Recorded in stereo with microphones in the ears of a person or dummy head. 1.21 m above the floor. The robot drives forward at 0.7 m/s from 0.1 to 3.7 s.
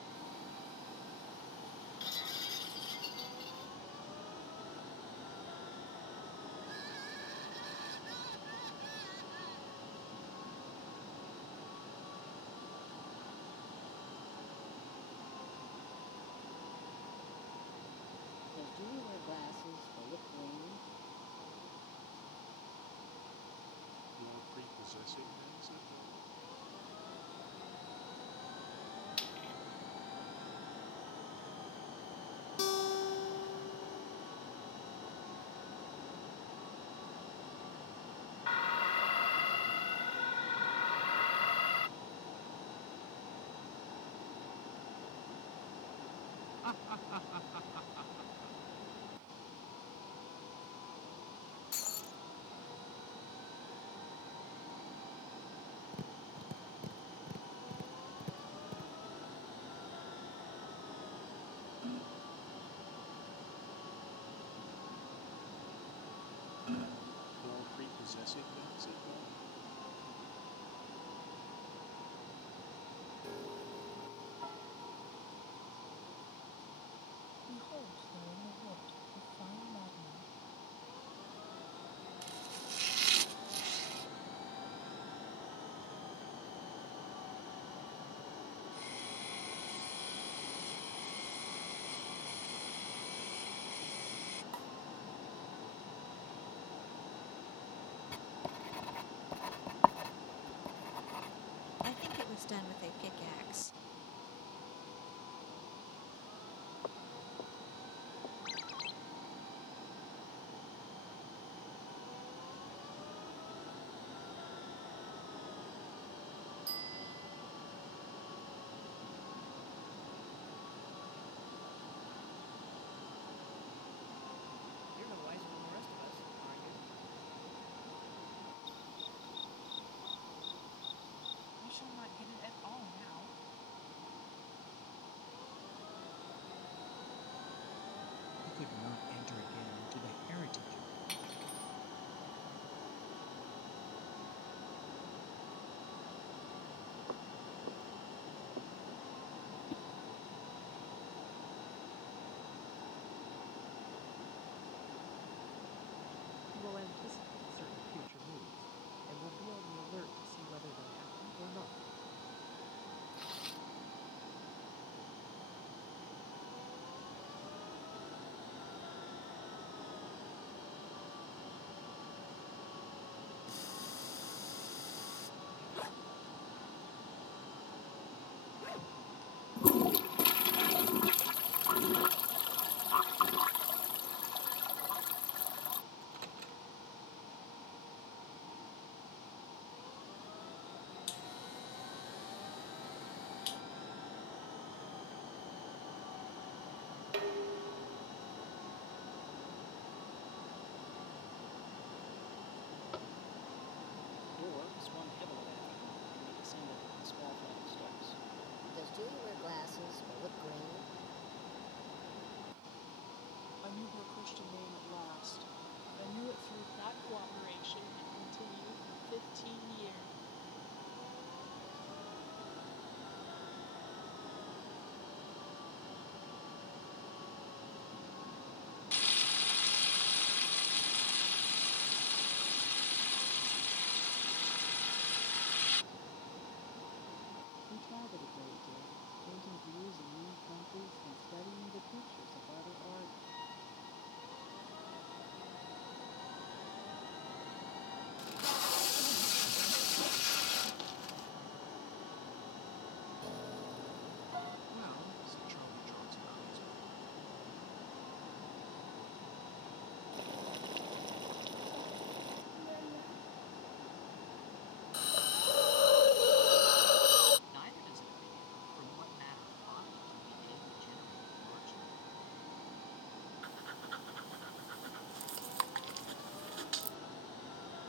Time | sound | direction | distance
2.0 | breaking glass | 25° left (ahead or behind) | ?
6.6 | crying | 60° right (ahead or behind) | ?
18.5 | a woman speaking | 35° left (ahead or behind) | ?
24.2 | a man speaking | 75° right (ahead or behind) | ?
29.2 | frying | 5° left (ahead or behind) | ?
32.6 | a guitar | 60° left (ahead or behind) | ?
38.5 | an alarm | 35° left (ahead or behind) | ?
46.6 | laughter | 75° right (ahead or behind) | ?
51.7 | breaking glass | 50° left (ahead or behind) | ?
55.9 | tapping | 50° right (ahead or behind) | ?
61.8 | hammering | 50° right (ahead or behind) | ?
67.4 | a man speaking | 75° left (ahead or behind) | ?
73.2 | a piano | 15° right (ahead or behind) | ?
77.5 | a woman speaking | 25° left (ahead or behind) | ?
82.2 | chopping | 55° right (ahead or behind) | ?
88.7 | hammering | 15° left (ahead or behind) | ?
94.5 | a pop | 70° right (ahead or behind) | ?
98.1 | writing | 5° left (ahead or behind) | ?
101.8 | a woman speaking | 60° left (ahead or behind) | ?
106.8 | footsteps | 60° left (ahead or behind) | ?
108.5 | a ringtone | 60° left (ahead or behind) | ?
116.7 | a bicycle bell | 30° right (ahead or behind) | ?
125.0 | a man speaking | 45° right (ahead or behind) | ?
128.7 | a dog barking | 20° left (ahead or behind) | ?
131.6 | a woman speaking | 15° left (ahead or behind) | ?
138.5 | a man speaking | 65° left (ahead or behind) | ?
141.1 | cutlery clinking | centre (ahead or behind) | ?
147.1 | footsteps | 65° right (ahead or behind) | ?
149.7 | a whoosh | 25° left (ahead or behind) | ?
156.5 | a man speaking | 15° right (ahead or behind) | ?
163.1 | tearing paper | 5° right (ahead or behind) | ?
173.5 | boiling | 20° left (ahead or behind) | ?
175.4 | a zipper | 10° left (ahead or behind) | ?
179.6 | a toilet flushing | 20° left (ahead or behind) | ?
185.9 | a microwave | 45° right (ahead or behind) | ?
191.1 | a buzzer | 50° left (ahead or behind) | ?
197.1 | dishes clattering | 60° right (ahead or behind) | ?
202.9 | tapping | 5° right (ahead or behind) | ?
204.3 | a man speaking | 45° left (ahead or behind) | ?
208.7 | a woman speaking | 15° right (ahead or behind) | ?
213.6 | a woman speaking | 30° left (ahead or behind) | ?
216.8 | a woman speaking | 40° left (ahead or behind) | ?
228.9 | frying | 5° left (ahead or behind) | ?
237.7 | a woman speaking | 25° left (ahead or behind) | ?
243.2 | a violin | 10° left (ahead or behind) | ?
248.2 | tape being pulled | 80° left | ?
253.2 | a piano | 25° right (ahead or behind) | ?
254.7 | a woman speaking | 80° right | ?
260.1 | boiling | 25° right (ahead or behind) | ?
262.5 | a child speaking | 35° right (ahead or behind) | ?
264.9 | a hiss | 40° left (ahead or behind) | ?
267.5 | a man speaking | 65° left (ahead or behind) | ?
273.4 | breathing | 55° right (ahead or behind) | ?